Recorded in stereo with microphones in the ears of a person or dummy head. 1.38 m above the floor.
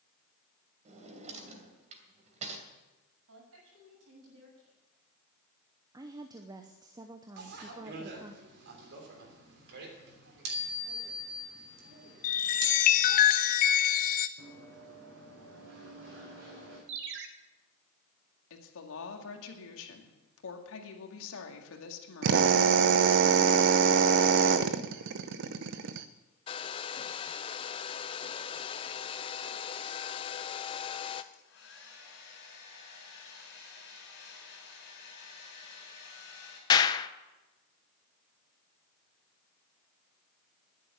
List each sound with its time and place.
0.8 s a drawer: 40° right (ahead or behind), 2.5 m
3.3 s a woman speaking: 85° right, 7 m
5.9 s a woman speaking: 20° right (ahead or behind), 0.7 m
7.4 s a bicycle bell: 65° right (ahead or behind), 3 m
12.2 s a chime: 45° left (ahead or behind), 0.5 m
14.4 s running footsteps: 75° right (ahead or behind), 5 m; by 16.8 s 60° right (ahead or behind), 5.5 m
16.9 s a ringtone: 65° right (ahead or behind), 1.4 m
18.5 s a woman speaking: 85° left, 2 m
22.2 s a drill: 65° right (ahead or behind), 0.7 m
26.5 s a hair dryer: 25° left (ahead or behind), 0.5 m
31.3 s a hair dryer: 65° left (ahead or behind), 6 m
36.7 s a clap: 25° left (ahead or behind), 0.7 m